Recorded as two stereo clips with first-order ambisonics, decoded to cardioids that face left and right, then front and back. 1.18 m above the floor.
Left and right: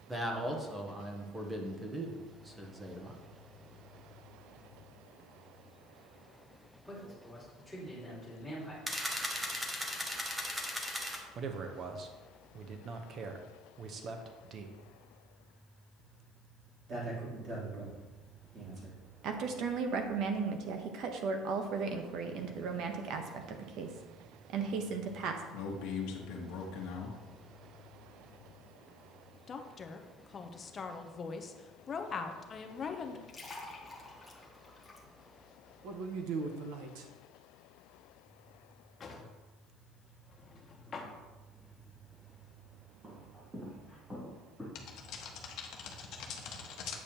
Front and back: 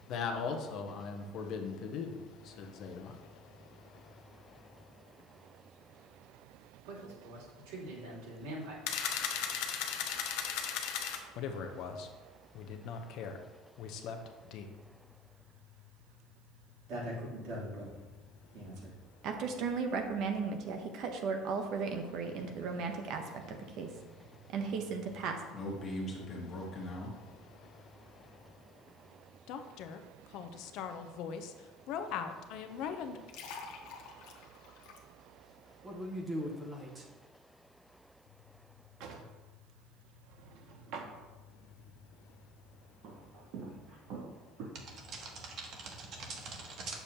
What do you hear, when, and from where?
0.1 s a man speaking: 15° right, 0.9 m
6.8 s a man speaking: 175° right, 2.5 m
8.9 s a camera shutter: 5° right, 0.8 m
11.3 s a man speaking: 35° right, 0.8 m
16.9 s a man speaking: 145° right, 3 m
19.2 s a woman speaking: 135° right, 0.9 m
25.5 s a man speaking: 65° left, 1.2 m
29.5 s a woman speaking: 25° left, 0.6 m
33.3 s a splash: 10° left, 1.0 m
35.8 s a man speaking: 105° right, 1.1 m
39.0 s a drawer: 155° left, 0.9 m
43.0 s footsteps: 160° right, 2 m; by 44.6 s straight behind, 2.5 m
44.8 s typing on a keyboard: 130° left, 1.0 m